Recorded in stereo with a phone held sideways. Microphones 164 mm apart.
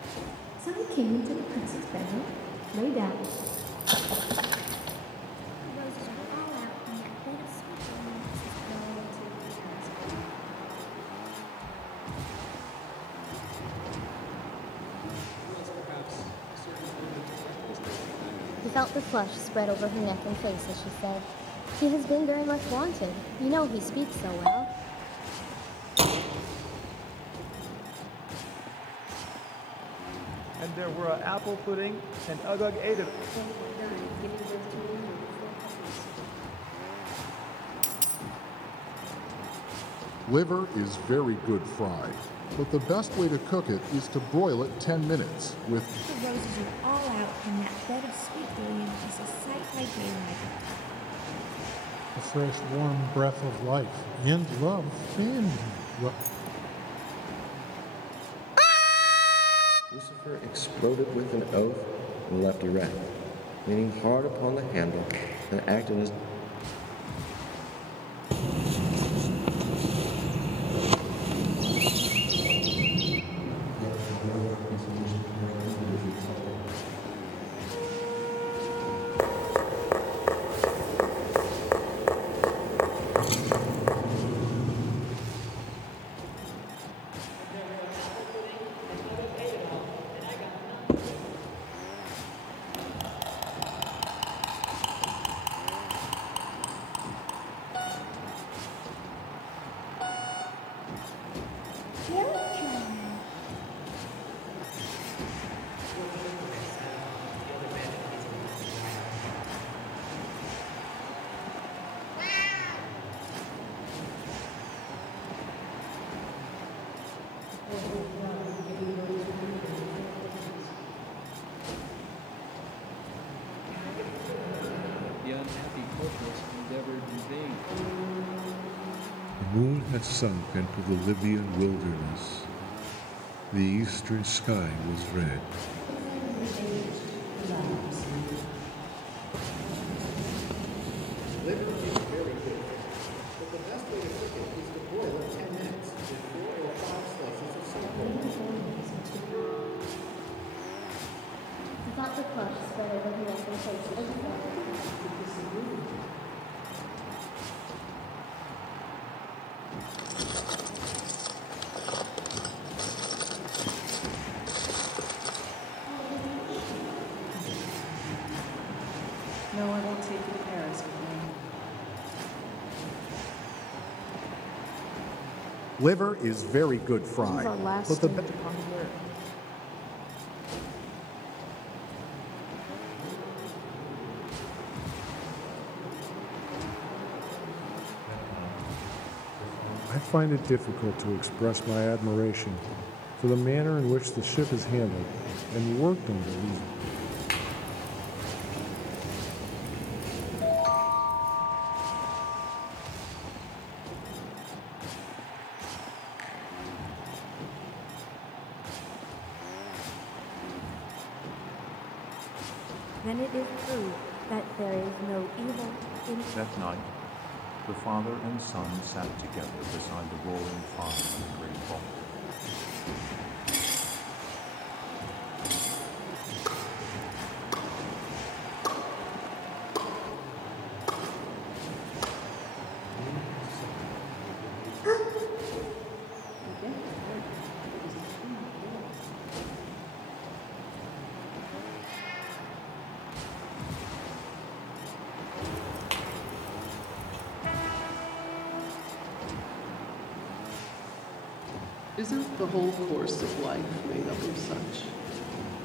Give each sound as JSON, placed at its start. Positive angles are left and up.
{"t": 0.6, "sound": "a woman speaking", "side_deg": -15, "distance_m": 2.0}
{"t": 3.2, "sound": "an explosion", "side_deg": -25, "distance_m": 1.3}
{"t": 5.6, "sound": "a woman speaking", "side_deg": 75, "distance_m": 2.5}
{"t": 8.7, "sound": "a woman speaking", "side_deg": 80, "distance_m": 3.5}
{"t": 13.3, "sound": "tapping", "side_deg": 60, "distance_m": 8.5}
{"t": 15.4, "sound": "a man speaking", "side_deg": 80, "distance_m": 3.0}
{"t": 18.6, "sound": "a woman speaking", "side_deg": 25, "distance_m": 0.6}
{"t": 24.5, "sound": "a bell", "side_deg": -35, "distance_m": 0.5}
{"t": 26.0, "sound": "a gunshot", "side_deg": -35, "distance_m": 0.8}
{"t": 30.6, "sound": "a man speaking", "side_deg": -15, "distance_m": 0.8}
{"t": 33.2, "sound": "a woman speaking", "side_deg": 75, "distance_m": 3.0}
{"t": 37.8, "sound": "a dropped coin", "side_deg": -50, "distance_m": 1.0}
{"t": 40.3, "sound": "a man speaking", "side_deg": 25, "distance_m": 0.6}
{"t": 46.1, "sound": "a woman speaking", "side_deg": -55, "distance_m": 1.0}
{"t": 52.2, "sound": "a man speaking", "side_deg": -25, "distance_m": 0.8}
{"t": 56.2, "sound": "keys jangling", "side_deg": 70, "distance_m": 2.0}
{"t": 58.6, "sound": "a scream", "side_deg": 80, "distance_m": 0.7}
{"t": 59.9, "sound": "a man speaking", "side_deg": 75, "distance_m": 1.2}
{"t": 65.1, "sound": "a finger snap", "side_deg": -25, "distance_m": 7.0}
{"t": 68.3, "sound": "a bird", "side_deg": -35, "distance_m": 1.0}
{"t": 73.3, "sound": "a man speaking", "side_deg": 75, "distance_m": 9.0}
{"t": 77.7, "sound": "a trumpet", "side_deg": 35, "distance_m": 5.5}
{"t": 79.2, "sound": "dripping", "side_deg": 15, "distance_m": 2.0}
{"t": 83.2, "sound": "a splash", "side_deg": 35, "distance_m": 2.5}
{"t": 87.4, "sound": "a man speaking", "side_deg": 50, "distance_m": 5.0}
{"t": 90.9, "sound": "a crack", "side_deg": 35, "distance_m": 1.2}
{"t": 92.7, "sound": "cutlery clinking", "side_deg": -45, "distance_m": 5.0}
{"t": 97.7, "sound": "a doorbell", "side_deg": 30, "distance_m": 2.5}
{"t": 102.1, "sound": "a child speaking", "side_deg": 45, "distance_m": 1.3}
{"t": 105.9, "sound": "a man speaking", "side_deg": 65, "distance_m": 4.0}
{"t": 112.2, "sound": "a cat meowing", "side_deg": 60, "distance_m": 1.4}
{"t": 117.5, "sound": "a woman speaking", "side_deg": 40, "distance_m": 7.0}
{"t": 123.7, "sound": "laughter", "side_deg": -70, "distance_m": 4.0}
{"t": 125.2, "sound": "a man speaking", "side_deg": -75, "distance_m": 1.3}
{"t": 127.7, "sound": "a guitar", "side_deg": -25, "distance_m": 9.5}
{"t": 129.4, "sound": "a man speaking", "side_deg": -75, "distance_m": 0.6}
{"t": 135.9, "sound": "a woman speaking", "side_deg": -55, "distance_m": 6.0}
{"t": 139.3, "sound": "a bird", "side_deg": -35, "distance_m": 1.2}
{"t": 141.4, "sound": "a man speaking", "side_deg": -65, "distance_m": 3.5}
{"t": 147.8, "sound": "a woman speaking", "side_deg": 20, "distance_m": 6.0}
{"t": 149.3, "sound": "a piano", "side_deg": 10, "distance_m": 2.0}
{"t": 151.9, "sound": "a woman speaking", "side_deg": 30, "distance_m": 2.5}
{"t": 154.0, "sound": "a woman speaking", "side_deg": 20, "distance_m": 3.0}
{"t": 159.9, "sound": "keys jangling", "side_deg": 25, "distance_m": 0.8}
{"t": 165.9, "sound": "a woman speaking", "side_deg": 40, "distance_m": 7.0}
{"t": 169.5, "sound": "a woman speaking", "side_deg": -5, "distance_m": 3.0}
{"t": 175.8, "sound": "a man speaking", "side_deg": 15, "distance_m": 0.6}
{"t": 177.2, "sound": "a woman speaking", "side_deg": 20, "distance_m": 1.4}
{"t": 182.9, "sound": "a man speaking", "side_deg": 30, "distance_m": 7.5}
{"t": 188.1, "sound": "a man speaking", "side_deg": 85, "distance_m": 4.0}
{"t": 189.9, "sound": "a man speaking", "side_deg": 15, "distance_m": 0.6}
{"t": 196.8, "sound": "ticking", "side_deg": 70, "distance_m": 4.0}
{"t": 200.4, "sound": "a chime", "side_deg": 75, "distance_m": 1.1}
{"t": 206.2, "sound": "a finger snap", "side_deg": 0, "distance_m": 9.5}
{"t": 213.0, "sound": "a woman speaking", "side_deg": 10, "distance_m": 1.1}
{"t": 216.3, "sound": "a man speaking", "side_deg": -10, "distance_m": 1.4}
{"t": 220.8, "sound": "dishes clattering", "side_deg": 55, "distance_m": 2.0}
{"t": 226.4, "sound": "a pop", "side_deg": 25, "distance_m": 3.5}
{"t": 232.8, "sound": "a man speaking", "side_deg": 70, "distance_m": 3.0}
{"t": 234.8, "sound": "a gasp", "side_deg": 15, "distance_m": 3.0}
{"t": 236.5, "sound": "a woman speaking", "side_deg": -50, "distance_m": 2.5}
{"t": 241.8, "sound": "a cat meowing", "side_deg": -55, "distance_m": 5.5}
{"t": 245.4, "sound": "ticking", "side_deg": -40, "distance_m": 2.5}
{"t": 247.4, "sound": "a trumpet", "side_deg": 50, "distance_m": 2.0}
{"t": 252.0, "sound": "a woman speaking", "side_deg": 5, "distance_m": 2.0}